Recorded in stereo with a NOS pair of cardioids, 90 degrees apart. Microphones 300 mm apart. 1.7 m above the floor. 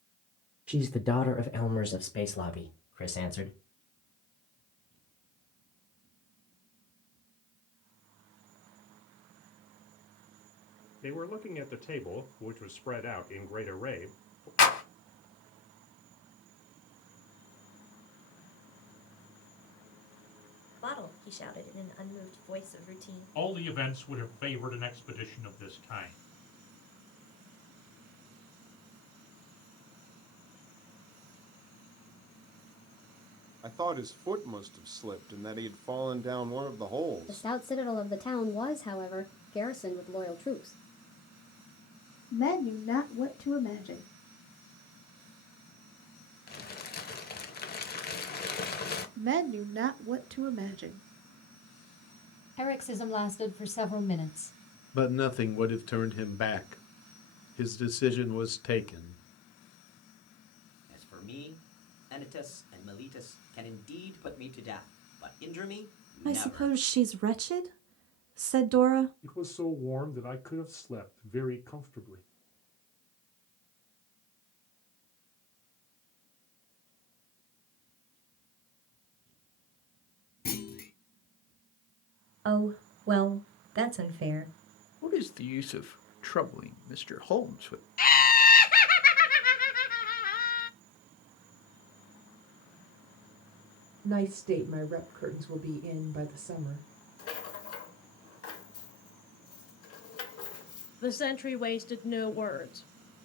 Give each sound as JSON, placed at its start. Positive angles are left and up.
{"t": 0.7, "sound": "a man speaking", "azimuth_deg": -5, "distance_m": 0.6}
{"t": 11.0, "sound": "a man speaking", "azimuth_deg": 25, "distance_m": 0.7}
{"t": 14.6, "sound": "a clap", "azimuth_deg": 60, "distance_m": 1.7}
{"t": 20.8, "sound": "a woman speaking", "azimuth_deg": 40, "distance_m": 1.1}
{"t": 23.4, "sound": "a man speaking", "azimuth_deg": 65, "distance_m": 1.6}
{"t": 33.6, "sound": "a man speaking", "azimuth_deg": -15, "distance_m": 0.6}
{"t": 37.3, "sound": "a woman speaking", "azimuth_deg": 15, "distance_m": 0.5}
{"t": 42.3, "sound": "a woman speaking", "azimuth_deg": 50, "distance_m": 0.8}
{"t": 46.5, "sound": "crumpling", "azimuth_deg": 30, "distance_m": 0.9}
{"t": 49.2, "sound": "a woman speaking", "azimuth_deg": -40, "distance_m": 0.7}
{"t": 52.6, "sound": "a woman speaking", "azimuth_deg": 20, "distance_m": 0.9}
{"t": 54.9, "sound": "a man speaking", "azimuth_deg": 55, "distance_m": 0.6}
{"t": 60.9, "sound": "a man speaking", "azimuth_deg": 60, "distance_m": 1.2}
{"t": 66.2, "sound": "a woman speaking", "azimuth_deg": -55, "distance_m": 0.5}
{"t": 69.2, "sound": "a man speaking", "azimuth_deg": 10, "distance_m": 0.6}
{"t": 80.5, "sound": "a clunk", "azimuth_deg": 30, "distance_m": 0.6}
{"t": 82.5, "sound": "a woman speaking", "azimuth_deg": -45, "distance_m": 0.9}
{"t": 85.0, "sound": "a man speaking", "azimuth_deg": 65, "distance_m": 0.5}
{"t": 88.0, "sound": "laughter", "azimuth_deg": 30, "distance_m": 0.5}
{"t": 94.0, "sound": "a woman speaking", "azimuth_deg": -45, "distance_m": 0.9}
{"t": 97.2, "sound": "a rattle", "azimuth_deg": 55, "distance_m": 1.3}
{"t": 101.0, "sound": "a woman speaking", "azimuth_deg": 30, "distance_m": 0.6}